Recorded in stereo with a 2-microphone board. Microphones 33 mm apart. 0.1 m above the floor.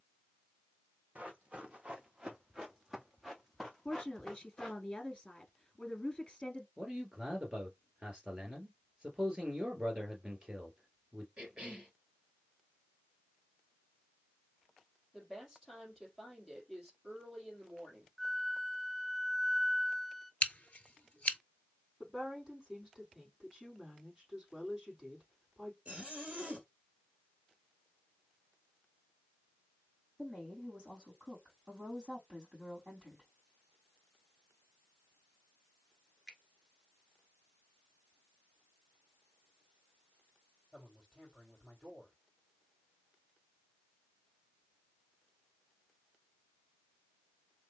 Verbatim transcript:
Fortunately, she fell on the other side, where the roof extended. What are you glad about? Asked Olenin. Supposing your brother had been killed, would... The best time to find it is early in the morning. But Barrington seems to think that you managed as well as you did by... The maid, who was also cook, arose up as the girl entered. Someone was tampering with my door.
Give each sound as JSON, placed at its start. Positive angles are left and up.
{"t": 1.1, "sound": "running footsteps", "side_deg": -40, "distance_m": 2.0}
{"t": 3.9, "sound": "a woman speaking", "side_deg": 30, "distance_m": 1.4}
{"t": 6.8, "sound": "a man speaking", "side_deg": -25, "distance_m": 1.7}
{"t": 11.4, "sound": "a cough", "side_deg": -30, "distance_m": 2.5}
{"t": 15.1, "sound": "a woman speaking", "side_deg": -5, "distance_m": 3.5}
{"t": 18.2, "sound": "a flute", "side_deg": 5, "distance_m": 0.7}
{"t": 20.4, "sound": "scissors", "side_deg": 45, "distance_m": 0.7}
{"t": 22.0, "sound": "a woman speaking", "side_deg": -10, "distance_m": 3.5}
{"t": 25.9, "sound": "a zipper", "side_deg": -30, "distance_m": 2.0}
{"t": 30.2, "sound": "a woman speaking", "side_deg": -15, "distance_m": 3.5}
{"t": 36.3, "sound": "a finger snap", "side_deg": 0, "distance_m": 1.4}
{"t": 40.7, "sound": "a man speaking", "side_deg": -10, "distance_m": 4.0}